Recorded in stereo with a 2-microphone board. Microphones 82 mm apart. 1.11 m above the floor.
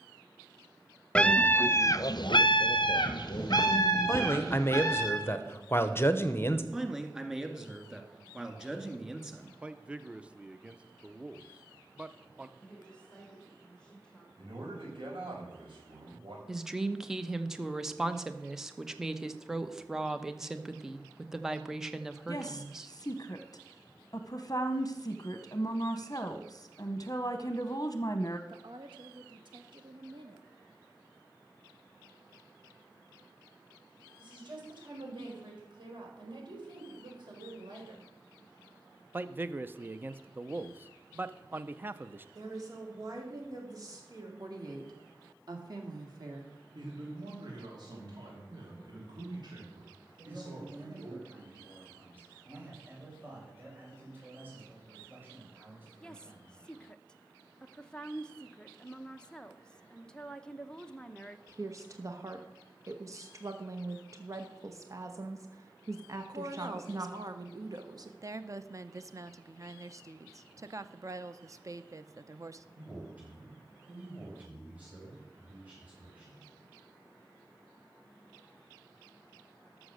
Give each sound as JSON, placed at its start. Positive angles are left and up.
{"t": 1.1, "sound": "a scream", "side_deg": 10, "distance_m": 0.9}
{"t": 4.1, "sound": "a man speaking", "side_deg": 30, "distance_m": 0.8}
{"t": 6.7, "sound": "a man speaking", "side_deg": -10, "distance_m": 1.7}
{"t": 9.6, "sound": "a man speaking", "side_deg": -15, "distance_m": 0.6}
{"t": 12.6, "sound": "a woman speaking", "side_deg": 10, "distance_m": 4.0}
{"t": 14.4, "sound": "a man speaking", "side_deg": -85, "distance_m": 6.0}
{"t": 16.5, "sound": "a woman speaking", "side_deg": -5, "distance_m": 0.9}
{"t": 22.3, "sound": "a woman speaking", "side_deg": 40, "distance_m": 0.7}
{"t": 28.5, "sound": "a woman speaking", "side_deg": -70, "distance_m": 1.7}
{"t": 34.2, "sound": "a woman speaking", "side_deg": -70, "distance_m": 4.0}
{"t": 39.1, "sound": "a man speaking", "side_deg": -25, "distance_m": 0.6}
{"t": 42.4, "sound": "a woman speaking", "side_deg": -45, "distance_m": 3.5}
{"t": 44.4, "sound": "a woman speaking", "side_deg": -55, "distance_m": 2.5}
{"t": 46.8, "sound": "a man speaking", "side_deg": -60, "distance_m": 2.5}
{"t": 50.2, "sound": "a man speaking", "side_deg": -25, "distance_m": 5.5}
{"t": 56.0, "sound": "a woman speaking", "side_deg": 10, "distance_m": 0.8}
{"t": 61.5, "sound": "a woman speaking", "side_deg": -40, "distance_m": 0.9}
{"t": 66.3, "sound": "a woman speaking", "side_deg": -45, "distance_m": 1.2}
{"t": 68.2, "sound": "a woman speaking", "side_deg": -40, "distance_m": 0.6}
{"t": 72.8, "sound": "a man speaking", "side_deg": -15, "distance_m": 7.5}